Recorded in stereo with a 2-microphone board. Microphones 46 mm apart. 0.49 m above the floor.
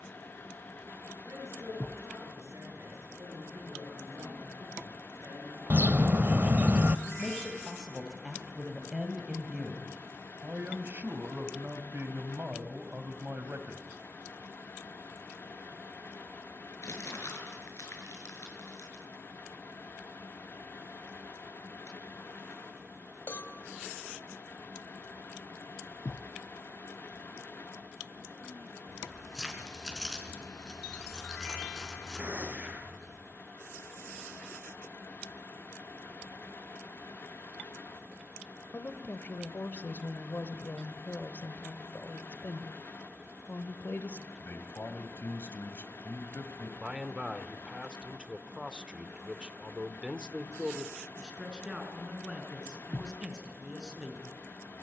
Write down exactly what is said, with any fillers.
Makes it possible to act with an end in view. I am sure of not being a mile out of my records. I looked after the horses when I wasn't growing pills and talked about old Tim. While he played his... They followed Teamsters in different... By and by, he passed into a cross street which, although densely filled with... stretched out on the blankets and was instantly asleep.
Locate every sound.
1.2 s a man speaking: 75° right (ahead or behind), 9 m
5.7 s a bird: 40° right (ahead or behind), 0.8 m
7.1 s a man speaking: 15° right (ahead or behind), 3 m
10.4 s a man speaking: 50° right (ahead or behind), 3 m
16.8 s crumpling: 80° left, 7.5 m
23.3 s a cowbell: 50° left (ahead or behind), 2.5 m
28.9 s keys jangling: centre (ahead or behind), 4.5 m
32.2 s a gunshot: 35° right (ahead or behind), 5.5 m
38.7 s a woman speaking: 50° left (ahead or behind), 1.8 m
44.4 s a man speaking: 60° left (ahead or behind), 3 m
46.8 s a man speaking: 20° right (ahead or behind), 1.5 m
51.2 s a man speaking: 15° right (ahead or behind), 5 m